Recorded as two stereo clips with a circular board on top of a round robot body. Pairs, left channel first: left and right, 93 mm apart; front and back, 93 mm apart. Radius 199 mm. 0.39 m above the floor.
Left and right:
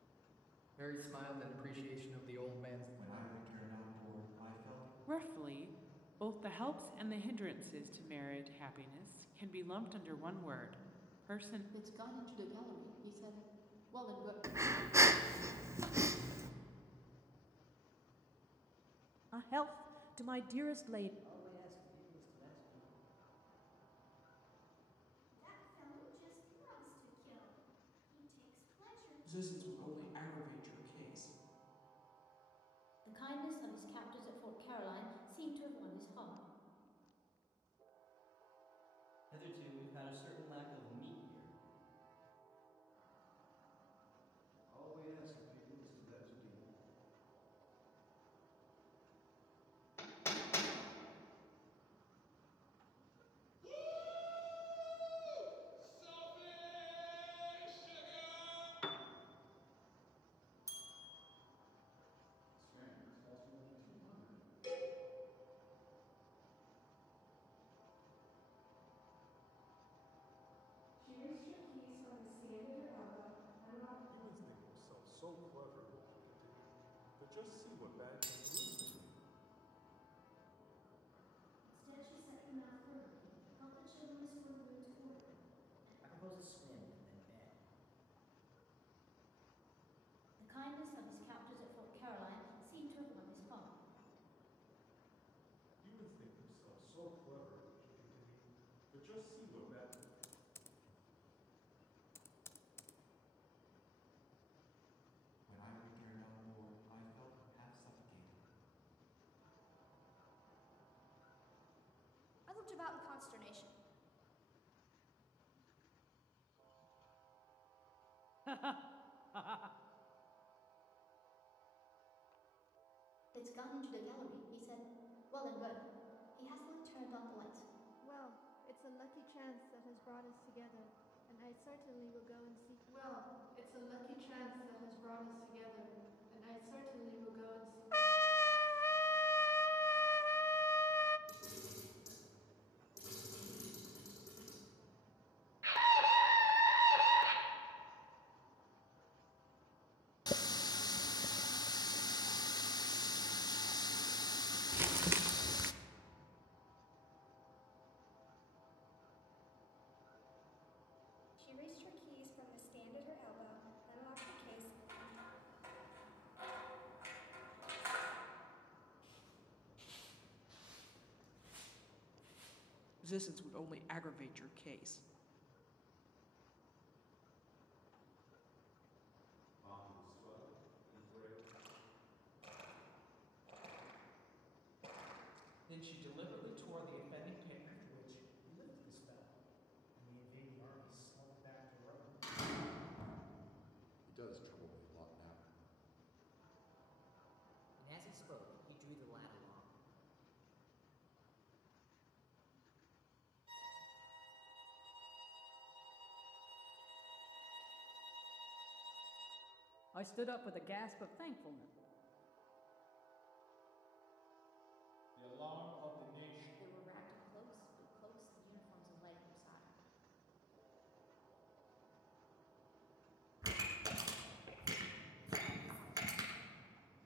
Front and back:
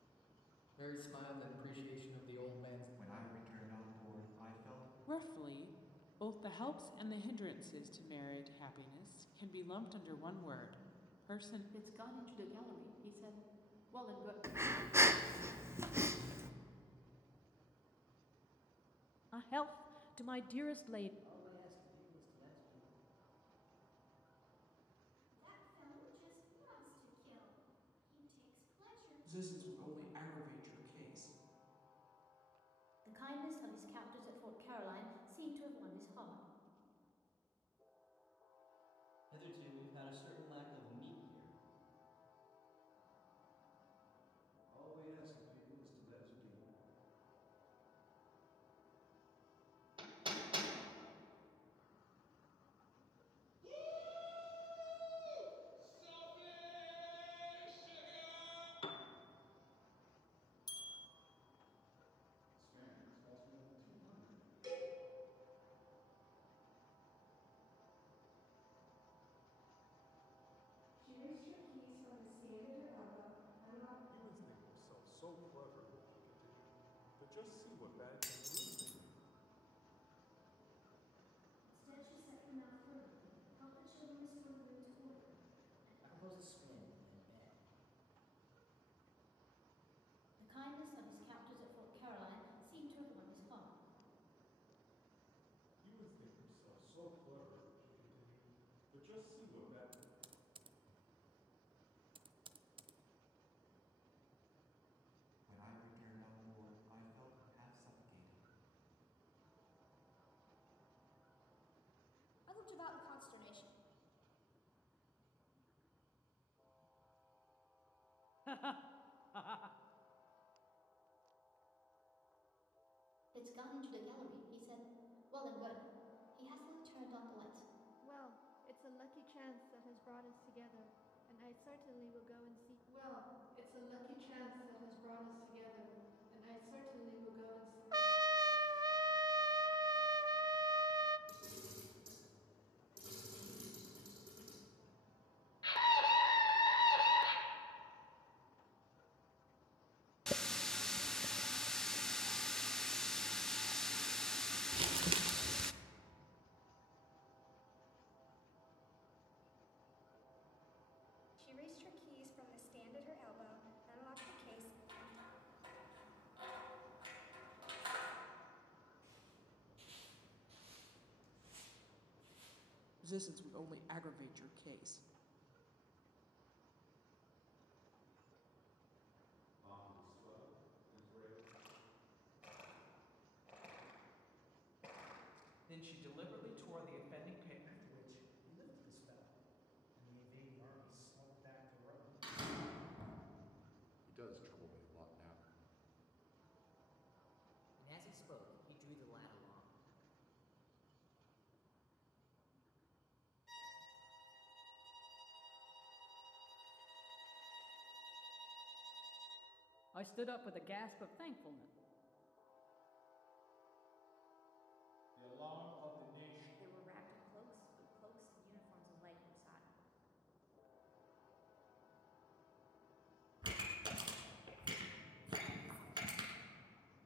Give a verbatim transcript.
Harry smiled in appreciation of the old man's plan. When I returned on board, I felt... Roughly, both the helps and the hindrances to marriage happiness can be lumped under one word. Person... It's gone into the gallery, he said. Well, then what... A health to my dearest lady. Resistance will only aggravate your case. The kindness of his captors at Fort Caroline seemed to have won his heart. Hitherto, we've had a certain lack of meat here. All we ask of you is to let us be. She reached her keys on the stand at her elbow, unlocked. Humans think themselves so clever, she continued, but just see what bad things do. Instead, she set your mouth firmly, help the children restore the room to order. I propose a spin in bed. The kindness of his captors at Fort Caroline seemed to have won his heart. Humans think themselves so clever, she continued, but just see what bad things do. I returned on board, I felt half suffocated. I looked about in consternation. It's gone into the gallery, he said. Well and good. He has not turned on the lights. Well, it's a lucky chance that has brought us together. And I certainly will go and seek. Well, it's a lucky chance that has brought us together, and I certainly will go and seek. She raised her keys from the stand at her elbow, unlocked the case, Resistance would only aggravate your case. Then she deliberately tore the offending paper, which lifted the spell, and the invading army slunk back to Rome. He does trouble me a lot now. And as he spoke, he drew the lad along. I stood up with a gasp of thankfulness. The alarm of the nation. They were wrapped in cloaks, with cloaks and uniforms of light inside.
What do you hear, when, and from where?
0.8 s a man speaking: 20° right, 3 m; by 2.9 s 15° left, 2.5 m
3.0 s a man speaking: 100° right, 4.5 m
5.1 s a woman speaking: 20° right, 1.1 m
11.7 s a woman speaking: 120° right, 1.9 m
14.4 s breathing: 130° right, 1.0 m
19.3 s a woman speaking: 60° right, 0.8 m
21.2 s a man speaking: 145° right, 3.5 m
25.3 s a woman speaking: 150° left, 5 m
29.2 s a woman speaking: 135° left, 4.5 m
33.0 s a woman speaking: 120° left, 2.5 m
39.3 s a man speaking: 155° right, 4 m
44.7 s a man speaking: 165° right, 5 m
50.0 s hammering: 155° left, 2.5 m
53.6 s a shout: straight behind, 6 m
58.8 s a piano: 10° left, 1.2 m
60.7 s a bell: 40° right, 3 m
62.6 s a man speaking: 135° left, 6.5 m
64.6 s a cowbell: 135° left, 6.5 m
71.0 s a woman speaking: 150° left, 6 m
74.1 s a man speaking: 50° right, 2.5 m
78.2 s dishes clattering: 90° right, 1.0 m
81.6 s a woman speaking: 135° right, 4 m
86.0 s a man speaking: 160° right, 3.5 m
90.4 s a woman speaking: 150° right, 3.5 m
95.8 s a man speaking: 175° left, 7 m
99.9 s typing on a keyboard: 155° left, 0.6 m
105.5 s a man speaking: 125° left, 4.5 m
112.5 s a woman speaking: 5° left, 2 m
118.5 s laughter: 45° right, 0.9 m
123.3 s a woman speaking: 150° left, 3 m
128.0 s a woman speaking: 60° left, 1.0 m
132.9 s a woman speaking: 175° right, 6 m
137.9 s a trumpet: 145° left, 0.6 m
141.3 s a camera shutter: 150° left, 7 m
145.6 s a scream: 40° right, 2.5 m
150.3 s a running tap: 80° left, 0.7 m
154.7 s crumpling: 155° right, 0.6 m
161.4 s a woman speaking: 85° left, 2 m
164.2 s scissors: 150° right, 3.5 m
169.0 s footsteps: 115° left, 0.5 m; by 172.9 s 160° right, 2.5 m
173.0 s a woman speaking: 165° left, 1.0 m
179.6 s a man speaking: 150° left, 7 m
181.4 s a crack: 105° right, 4.5 m
185.7 s a woman speaking: 110° right, 3.5 m
187.7 s a man speaking: 130° left, 4.5 m
192.2 s a door slam: 145° left, 3.5 m
194.1 s a man speaking: 105° left, 2.5 m
197.8 s a man speaking: 50° right, 2 m
203.5 s a violin: 90° right, 2.5 m
209.9 s a man speaking: 55° left, 0.8 m
215.2 s a man speaking: 135° right, 3.5 m
216.6 s a woman speaking: 120° left, 1.6 m
223.4 s a pop: 140° right, 1.5 m